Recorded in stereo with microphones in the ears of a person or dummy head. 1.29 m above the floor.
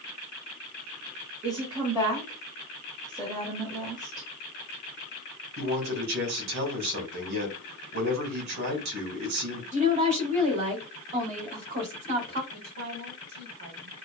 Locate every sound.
1.4 s a woman speaking: 20° right (ahead or behind), 1.4 m
5.6 s a man speaking: 55° right (ahead or behind), 2 m
9.7 s a woman speaking: 40° right (ahead or behind), 2.5 m
12.5 s a woman speaking: 60° right (ahead or behind), 1.5 m